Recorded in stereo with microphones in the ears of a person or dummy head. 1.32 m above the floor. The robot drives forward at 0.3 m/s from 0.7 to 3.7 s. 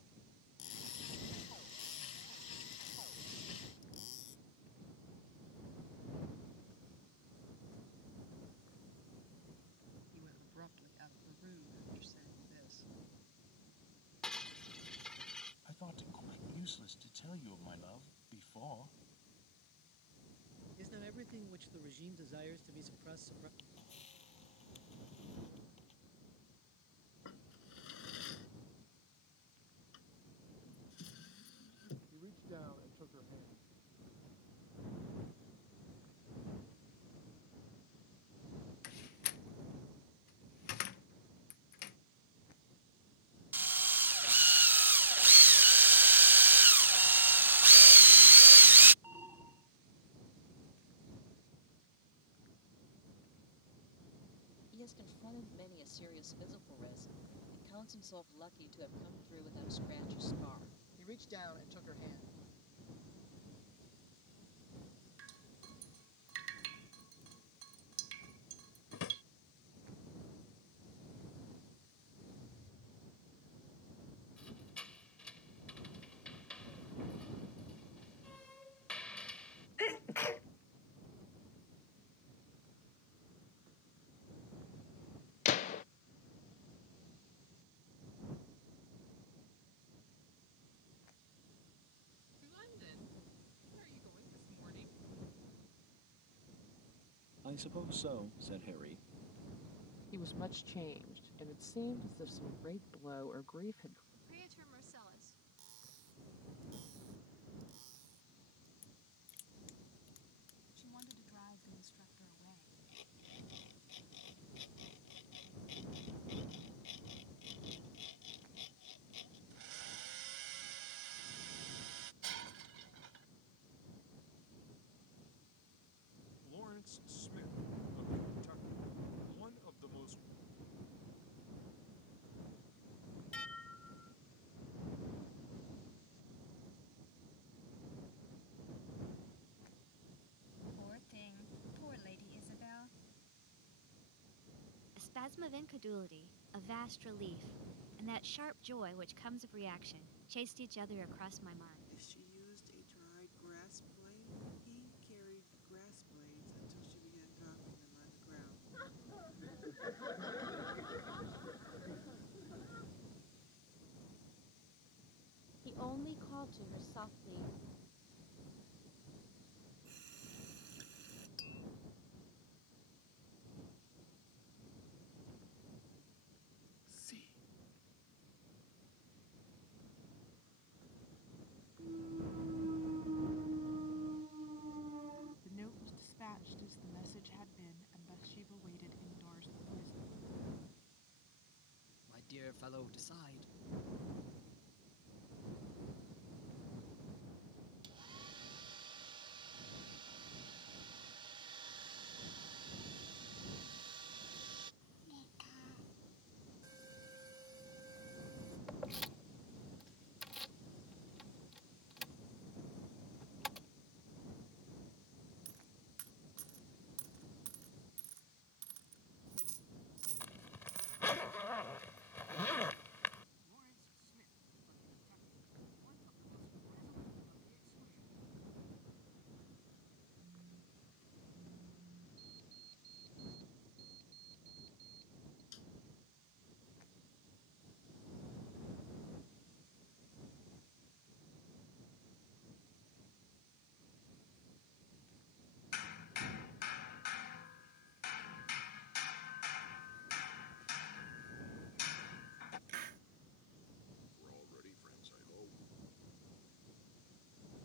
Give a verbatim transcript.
He went abruptly out of the room after saying this. I thought it quite useless to tell you of my love before. Is not everything which the regime desires to be suppressed suppressed? He reached down and took her hand. He has confronted many a serious physical risk and counts himself lucky to have come through without a scratch or scar. He reached down and took her hand. I suppose so, said Harry. He was much changed, and it seemed as if some great blow or grief had... Praetor Marcellus. She wanted to drive the instructor away. Lawrence Smith of Kentucky, one of the most... Poor thing. Poor Lady Isabel. A spasm of incredulity, a vast relief, and that sharp joy which comes of reaction chased each other across my mind. She used a dried grass blade. He carried grass blades until she began dropping them on the ground. He only called to her softly. See. Dispatched as the message had been, and Bathsheba waited indoors with wisdom. My dear fellow, decide.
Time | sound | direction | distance
0.6 | cutlery clinking | 65° left (ahead or behind) | ?
10.1 | a woman speaking | 55° right (ahead or behind) | ?
14.2 | breaking glass | 5° right (ahead or behind) | ?
15.7 | a man speaking | 25° left (ahead or behind) | ?
20.8 | a man speaking | 50° right (ahead or behind) | ?
23.6 | a camera shutter | 30° left (ahead or behind) | ?
27.2 | a drawer | 75° left (ahead or behind) | ?
32.1 | a man speaking | 25° right (ahead or behind) | ?
38.8 | a door slam | 50° left (ahead or behind) | ?
43.5 | a drill | 5° right (ahead or behind) | ?
49.0 | an alarm | 15° right (ahead or behind) | ?
54.7 | a woman speaking | 30° left (ahead or behind) | ?
61.0 | a man speaking | 25° left (ahead or behind) | ?
65.2 | dripping | 70° right (ahead or behind) | ?
68.9 | a drawer | 55° left (ahead or behind) | ?
72.4 | an explosion | 60° left (ahead or behind) | ?
74.4 | a squeak | centre (ahead or behind) | ?
79.8 | a sneeze | 15° left (ahead or behind) | ?
85.5 | a gunshot | 45° left (ahead or behind) | ?
92.4 | a woman speaking | 70° right (ahead or behind) | ?
97.4 | a man speaking | 50° right (ahead or behind) | ?
100.1 | a woman speaking | 15° left (ahead or behind) | ?
104.1 | a woman speaking | 80° right | ?
105.6 | cutlery clinking | 75° right (ahead or behind) | ?
108.8 | crushing | 40° left (ahead or behind) | ?
110.8 | a woman speaking | 65° left (ahead or behind) | ?
112.9 | an alarm clock | 75° left (ahead or behind) | ?
119.5 | a blender | 65° right (ahead or behind) | ?
122.2 | breaking glass | 70° right (ahead or behind) | ?
126.4 | a man speaking | 65° left (ahead or behind) | ?
133.3 | dishes clattering | 10° left (ahead or behind) | ?
140.8 | a woman speaking | 65° left (ahead or behind) | ?
145.0 | a woman speaking | 70° right (ahead or behind) | ?
151.9 | a woman speaking | 60° left (ahead or behind) | ?
158.7 | laughter | 15° left (ahead or behind) | ?
165.7 | a woman speaking | 15° left (ahead or behind) | ?
169.8 | a running tap | 65° right (ahead or behind) | ?
171.4 | tapping | 30° left (ahead or behind) | ?
176.5 | whispering | 80° left | ?
181.8 | a clunk | 40° right (ahead or behind) | ?
185.4 | a woman speaking | 20° left (ahead or behind) | ?
192.1 | a man speaking | 70° left (ahead or behind) | ?
197.8 | a hair dryer | 20° right (ahead or behind) | ?
204.8 | a child speaking | 85° left | ?
206.6 | an alarm | 25° right (ahead or behind) | ?
208.7 | keys jangling | 5° left (ahead or behind) | ?
215.4 | a dropped coin | 70° right (ahead or behind) | ?
220.2 | a zipper | 10° left (ahead or behind) | ?
223.4 | a man speaking | 60° right (ahead or behind) | ?
230.2 | a phone buzzing | 60° right (ahead or behind) | ?
232.2 | an alarm clock | 35° right (ahead or behind) | ?
235.5 | a snare drum | 85° left | ?
245.7 | hammering | 50° left (ahead or behind) | ?
252.7 | a hiss | 55° right (ahead or behind) | ?
254.2 | a man speaking | 75° left (ahead or behind) | ?